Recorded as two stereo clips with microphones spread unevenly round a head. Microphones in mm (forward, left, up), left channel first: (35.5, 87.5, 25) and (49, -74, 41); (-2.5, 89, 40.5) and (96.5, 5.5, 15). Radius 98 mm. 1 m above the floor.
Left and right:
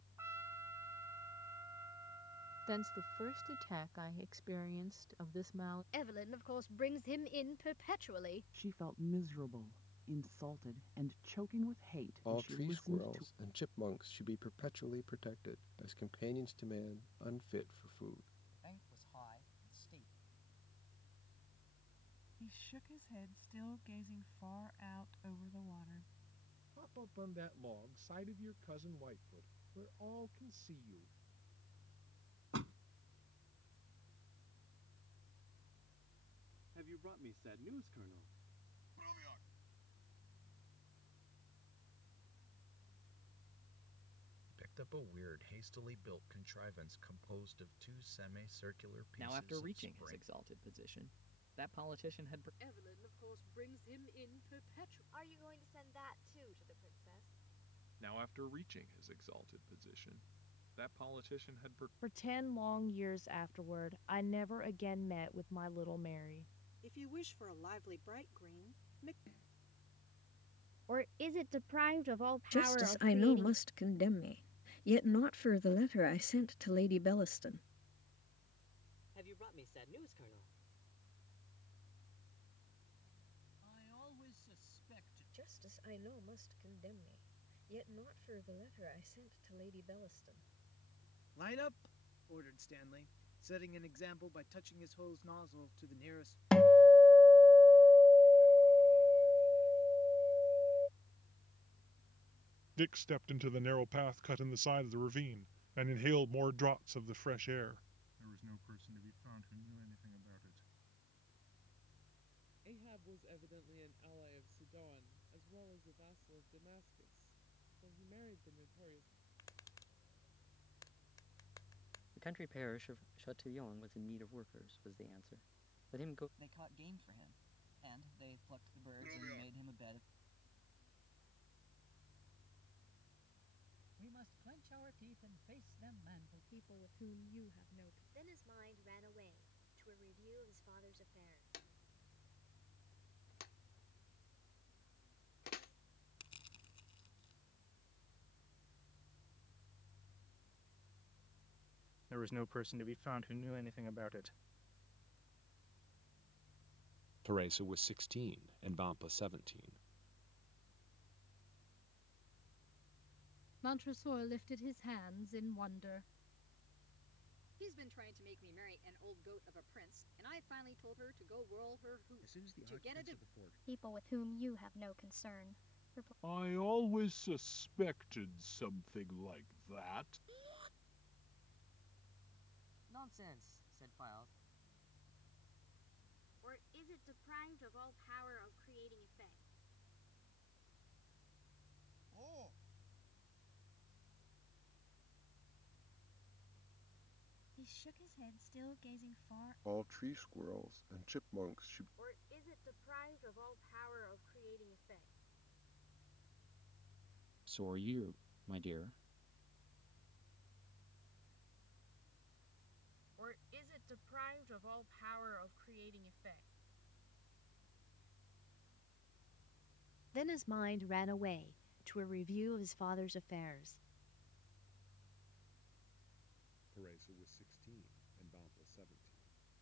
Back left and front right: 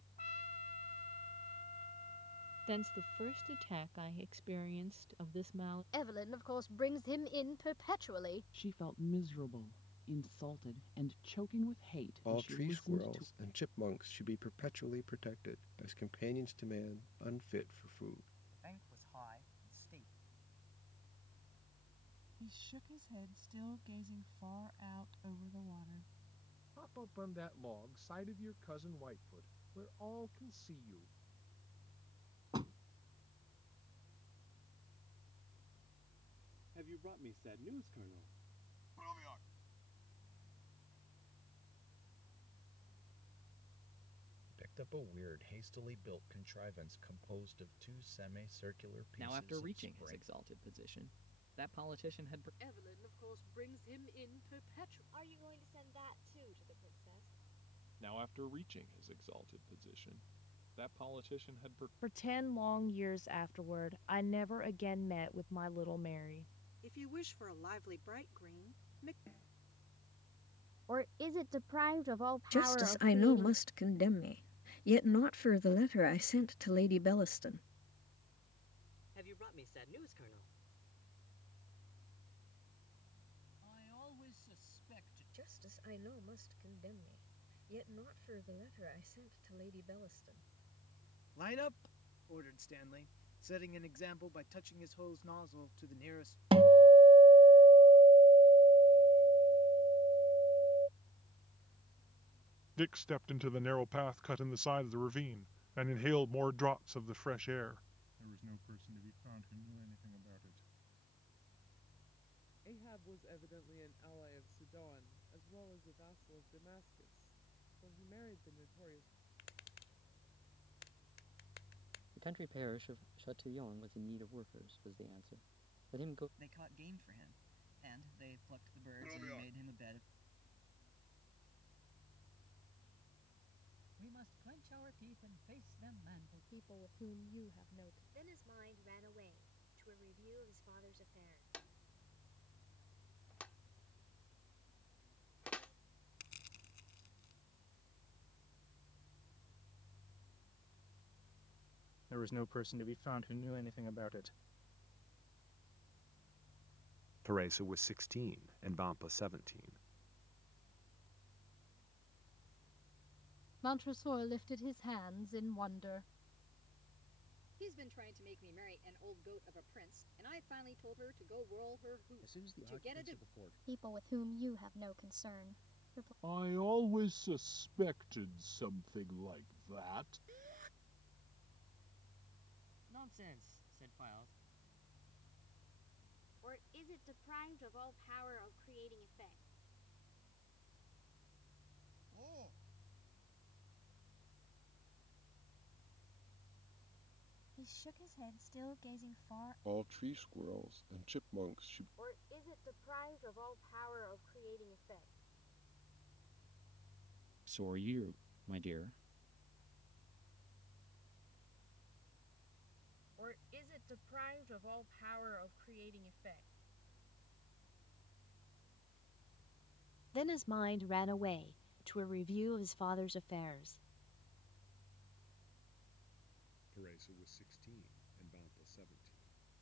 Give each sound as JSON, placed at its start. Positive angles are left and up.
{"t": 0.2, "sound": "a trumpet", "azimuth_deg": -165}
{"t": 2.7, "sound": "a woman speaking", "azimuth_deg": -15}
{"t": 5.9, "sound": "a woman speaking", "azimuth_deg": 75}
{"t": 8.5, "sound": "a woman speaking", "azimuth_deg": -160}
{"t": 12.2, "sound": "a man speaking", "azimuth_deg": 145}
{"t": 18.5, "sound": "a man speaking", "azimuth_deg": 35}
{"t": 22.4, "sound": "a woman speaking", "azimuth_deg": 15}
{"t": 26.8, "sound": "a man speaking", "azimuth_deg": -120}
{"t": 32.5, "sound": "a door slam", "azimuth_deg": -110}
{"t": 36.8, "sound": "a man speaking", "azimuth_deg": -75}
{"t": 39.0, "sound": "a man speaking", "azimuth_deg": -130}
{"t": 44.5, "sound": "a man speaking", "azimuth_deg": -85}
{"t": 49.2, "sound": "a man speaking", "azimuth_deg": -45}
{"t": 52.6, "sound": "a woman speaking", "azimuth_deg": 135}
{"t": 55.1, "sound": "a woman speaking", "azimuth_deg": 0}
{"t": 58.0, "sound": "a man speaking", "azimuth_deg": -75}
{"t": 62.0, "sound": "a woman speaking", "azimuth_deg": 120}
{"t": 66.8, "sound": "a woman speaking", "azimuth_deg": 150}
{"t": 69.3, "sound": "a snare drum", "azimuth_deg": 65}
{"t": 70.9, "sound": "a woman speaking", "azimuth_deg": -65}
{"t": 72.5, "sound": "a woman speaking", "azimuth_deg": 135}
{"t": 79.2, "sound": "a man speaking", "azimuth_deg": 155}
{"t": 83.6, "sound": "a man speaking", "azimuth_deg": 135}
{"t": 85.3, "sound": "a woman speaking", "azimuth_deg": -50}
{"t": 91.4, "sound": "a man speaking", "azimuth_deg": 130}
{"t": 96.5, "sound": "a guitar", "azimuth_deg": 10}
{"t": 102.8, "sound": "a man speaking", "azimuth_deg": -115}
{"t": 108.2, "sound": "a man speaking", "azimuth_deg": -85}
{"t": 112.7, "sound": "a woman speaking", "azimuth_deg": -145}
{"t": 119.4, "sound": "tapping", "azimuth_deg": 170}
{"t": 122.2, "sound": "a man speaking", "azimuth_deg": 10}
{"t": 126.4, "sound": "a man speaking", "azimuth_deg": -25}
{"t": 129.0, "sound": "a man speaking", "azimuth_deg": -125}
{"t": 134.0, "sound": "a man speaking", "azimuth_deg": -55}
{"t": 136.5, "sound": "a woman speaking", "azimuth_deg": 85}
{"t": 138.1, "sound": "a woman speaking", "azimuth_deg": -55}
{"t": 141.5, "sound": "a drawer", "azimuth_deg": 65}
{"t": 146.2, "sound": "crushing", "azimuth_deg": 160}
{"t": 152.1, "sound": "a man speaking", "azimuth_deg": -175}
{"t": 157.2, "sound": "a man speaking", "azimuth_deg": -60}
{"t": 163.6, "sound": "a woman speaking", "azimuth_deg": 80}
{"t": 167.6, "sound": "a woman speaking", "azimuth_deg": -75}
{"t": 172.2, "sound": "a man speaking", "azimuth_deg": 85}
{"t": 173.7, "sound": "a woman speaking", "azimuth_deg": 15}
{"t": 176.2, "sound": "a man speaking", "azimuth_deg": 10}
{"t": 180.3, "sound": "a shout", "azimuth_deg": -25}
{"t": 182.9, "sound": "a man speaking", "azimuth_deg": -15}
{"t": 186.4, "sound": "a woman speaking", "azimuth_deg": 110}
{"t": 192.1, "sound": "a man speaking", "azimuth_deg": -40}
{"t": 197.6, "sound": "a woman speaking", "azimuth_deg": 80}
{"t": 199.7, "sound": "a man speaking", "azimuth_deg": -10}
{"t": 202.0, "sound": "a woman speaking", "azimuth_deg": 85}
{"t": 207.5, "sound": "a man speaking", "azimuth_deg": -25}
{"t": 213.2, "sound": "a woman speaking", "azimuth_deg": -75}
{"t": 220.1, "sound": "a woman speaking", "azimuth_deg": 95}
{"t": 226.7, "sound": "a man speaking", "azimuth_deg": 175}